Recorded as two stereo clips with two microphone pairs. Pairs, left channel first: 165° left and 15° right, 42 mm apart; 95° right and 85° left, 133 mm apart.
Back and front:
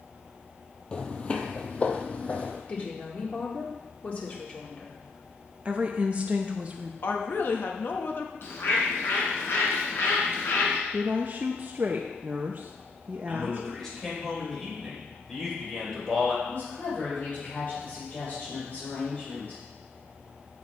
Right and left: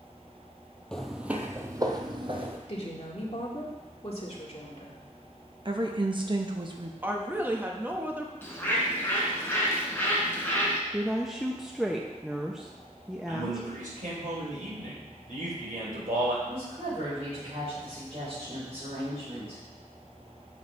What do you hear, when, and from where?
0.9 s footsteps: 170° right, 0.9 m; by 2.6 s 120° left, 1.4 m
2.7 s a woman speaking: 140° right, 1.9 m
5.7 s a woman speaking: 45° left, 0.7 m
7.0 s a woman speaking: 155° left, 1.2 m
8.4 s a bird: 170° right, 2 m
10.9 s a woman speaking: 5° right, 0.6 m
13.3 s a man speaking: 85° left, 3.5 m
16.4 s a woman speaking: 125° left, 4 m